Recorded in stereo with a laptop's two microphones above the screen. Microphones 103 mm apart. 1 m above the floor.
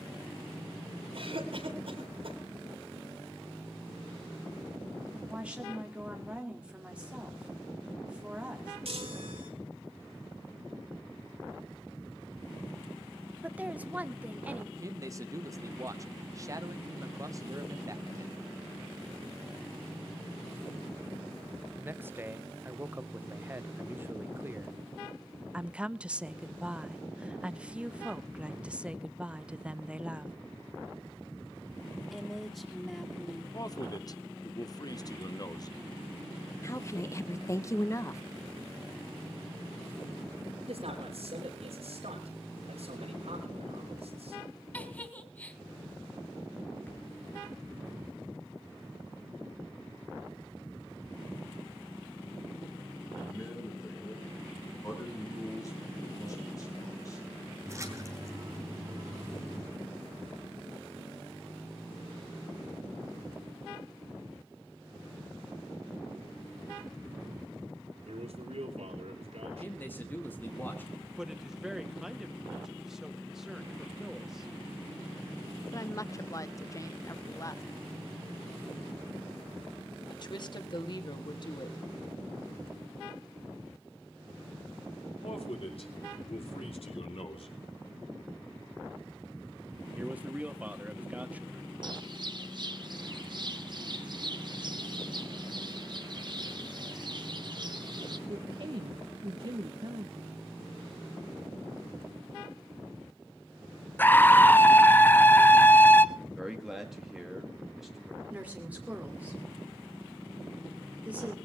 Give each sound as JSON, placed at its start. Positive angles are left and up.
{"t": 1.1, "sound": "a cough", "side_deg": -60, "distance_m": 4.0}
{"t": 5.1, "sound": "a woman speaking", "side_deg": -10, "distance_m": 2.5}
{"t": 8.8, "sound": "a chime", "side_deg": -65, "distance_m": 1.8}
{"t": 13.4, "sound": "a woman speaking", "side_deg": -15, "distance_m": 0.7}
{"t": 14.8, "sound": "a man speaking", "side_deg": -30, "distance_m": 0.9}
{"t": 21.8, "sound": "a man speaking", "side_deg": -20, "distance_m": 0.5}
{"t": 25.5, "sound": "a woman speaking", "side_deg": -10, "distance_m": 0.6}
{"t": 32.1, "sound": "a woman speaking", "side_deg": 10, "distance_m": 2.0}
{"t": 33.5, "sound": "a man speaking", "side_deg": 35, "distance_m": 0.8}
{"t": 36.6, "sound": "a woman speaking", "side_deg": 30, "distance_m": 1.0}
{"t": 40.6, "sound": "a man speaking", "side_deg": -75, "distance_m": 5.5}
{"t": 44.7, "sound": "a giggle", "side_deg": 15, "distance_m": 2.5}
{"t": 46.9, "sound": "a thud", "side_deg": 20, "distance_m": 4.0}
{"t": 53.2, "sound": "a man speaking", "side_deg": 30, "distance_m": 6.5}
{"t": 57.6, "sound": "a splash", "side_deg": -30, "distance_m": 2.5}
{"t": 68.1, "sound": "a man speaking", "side_deg": -80, "distance_m": 4.0}
{"t": 69.6, "sound": "a man speaking", "side_deg": 20, "distance_m": 1.6}
{"t": 71.2, "sound": "a woman speaking", "side_deg": -5, "distance_m": 1.5}
{"t": 75.7, "sound": "a woman speaking", "side_deg": 30, "distance_m": 0.6}
{"t": 80.1, "sound": "a woman speaking", "side_deg": 45, "distance_m": 2.0}
{"t": 85.2, "sound": "a man speaking", "side_deg": 65, "distance_m": 3.5}
{"t": 90.0, "sound": "a man speaking", "side_deg": -15, "distance_m": 1.3}
{"t": 91.8, "sound": "a bird", "side_deg": -45, "distance_m": 1.0}
{"t": 98.3, "sound": "a woman speaking", "side_deg": -50, "distance_m": 1.0}
{"t": 104.0, "sound": "a scream", "side_deg": 20, "distance_m": 1.2}
{"t": 106.2, "sound": "a man speaking", "side_deg": -5, "distance_m": 1.9}
{"t": 108.3, "sound": "a woman speaking", "side_deg": -15, "distance_m": 2.5}